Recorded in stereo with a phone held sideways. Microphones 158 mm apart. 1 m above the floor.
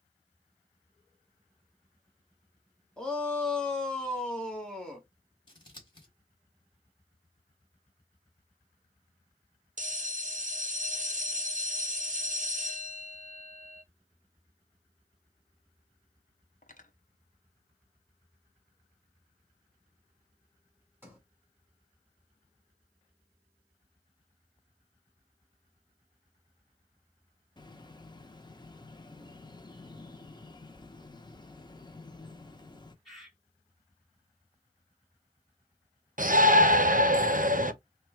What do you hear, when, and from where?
3.0 s a shout: 5° left (ahead or behind), 1.1 m
5.5 s scissors: 30° left (ahead or behind), 1.5 m
9.8 s a bell: 50° right (ahead or behind), 0.6 m
16.6 s cutlery clinking: 55° left (ahead or behind), 0.7 m
21.0 s a sliding door: 15° right (ahead or behind), 1.8 m
27.6 s a bird: 30° left (ahead or behind), 0.6 m
33.0 s a bird: centre (ahead or behind), 2.5 m
36.2 s a shout: 60° right (ahead or behind), 0.6 m